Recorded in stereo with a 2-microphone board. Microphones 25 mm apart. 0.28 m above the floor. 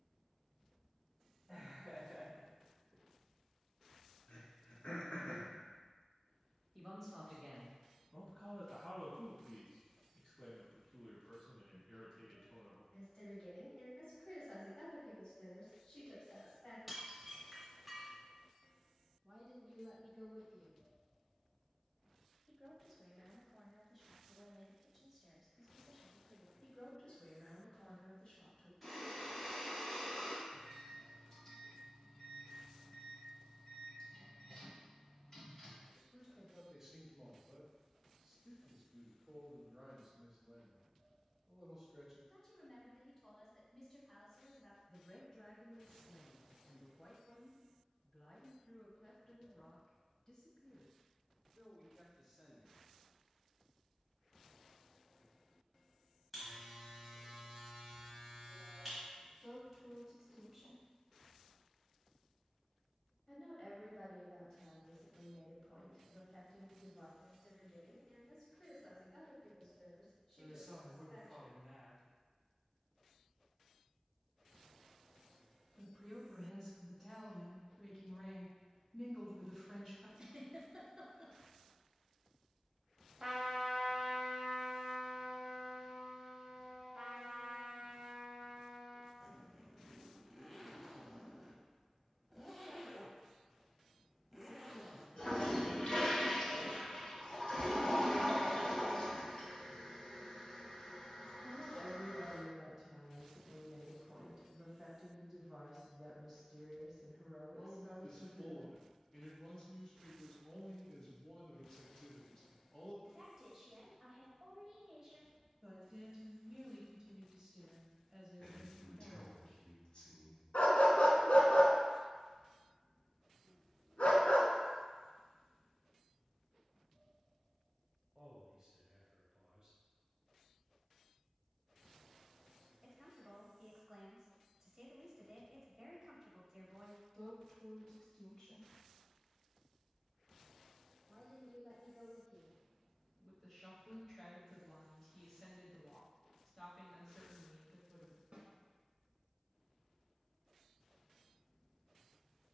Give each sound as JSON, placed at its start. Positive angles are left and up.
{"t": 1.5, "sound": "laughter", "side_deg": -25, "distance_m": 1.9}
{"t": 4.3, "sound": "throat clearing", "side_deg": 75, "distance_m": 1.2}
{"t": 6.8, "sound": "a man speaking", "side_deg": 0, "distance_m": 1.0}
{"t": 8.1, "sound": "a man speaking", "side_deg": 30, "distance_m": 1.5}
{"t": 12.9, "sound": "a woman speaking", "side_deg": 35, "distance_m": 1.7}
{"t": 16.9, "sound": "dishes clattering", "side_deg": -5, "distance_m": 0.6}
{"t": 19.2, "sound": "a woman speaking", "side_deg": -25, "distance_m": 2.0}
{"t": 22.5, "sound": "a woman speaking", "side_deg": -5, "distance_m": 0.9}
{"t": 26.6, "sound": "a woman speaking", "side_deg": 40, "distance_m": 1.9}
{"t": 28.8, "sound": "breathing", "side_deg": 10, "distance_m": 1.4}
{"t": 30.5, "sound": "a microwave", "side_deg": 20, "distance_m": 1.2}
{"t": 35.9, "sound": "a man speaking", "side_deg": -20, "distance_m": 0.9}
{"t": 42.3, "sound": "a woman speaking", "side_deg": 15, "distance_m": 0.9}
{"t": 44.9, "sound": "a woman speaking", "side_deg": 25, "distance_m": 1.1}
{"t": 51.5, "sound": "a man speaking", "side_deg": -10, "distance_m": 1.1}
{"t": 56.3, "sound": "a buzzer", "side_deg": 0, "distance_m": 1.3}
{"t": 59.4, "sound": "a woman speaking", "side_deg": -10, "distance_m": 1.4}
{"t": 63.3, "sound": "a woman speaking", "side_deg": 25, "distance_m": 1.5}
{"t": 67.2, "sound": "a woman speaking", "side_deg": 25, "distance_m": 1.7}
{"t": 70.4, "sound": "a man speaking", "side_deg": -25, "distance_m": 1.2}
{"t": 75.8, "sound": "a woman speaking", "side_deg": 10, "distance_m": 2.0}
{"t": 80.2, "sound": "a giggle", "side_deg": -30, "distance_m": 0.9}
{"t": 83.2, "sound": "a trumpet", "side_deg": -20, "distance_m": 0.6}
{"t": 86.9, "sound": "a trumpet", "side_deg": -45, "distance_m": 1.2}
{"t": 89.2, "sound": "a zipper", "side_deg": -5, "distance_m": 0.6}
{"t": 95.2, "sound": "a toilet flushing", "side_deg": 45, "distance_m": 1.2}
{"t": 101.4, "sound": "a woman speaking", "side_deg": -5, "distance_m": 2.0}
{"t": 107.6, "sound": "a man speaking", "side_deg": 30, "distance_m": 1.4}
{"t": 113.0, "sound": "a woman speaking", "side_deg": -25, "distance_m": 1.6}
{"t": 115.6, "sound": "a woman speaking", "side_deg": -35, "distance_m": 1.2}
{"t": 118.4, "sound": "a man speaking", "side_deg": 45, "distance_m": 1.7}
{"t": 120.5, "sound": "a dog barking", "side_deg": 80, "distance_m": 0.7}
{"t": 128.2, "sound": "a man speaking", "side_deg": -25, "distance_m": 1.2}
{"t": 132.8, "sound": "a woman speaking", "side_deg": -10, "distance_m": 1.1}
{"t": 137.1, "sound": "a woman speaking", "side_deg": 25, "distance_m": 1.0}
{"t": 141.1, "sound": "a woman speaking", "side_deg": 30, "distance_m": 1.0}
{"t": 143.2, "sound": "a woman speaking", "side_deg": 10, "distance_m": 1.0}
{"t": 148.3, "sound": "a snare drum", "side_deg": -60, "distance_m": 0.9}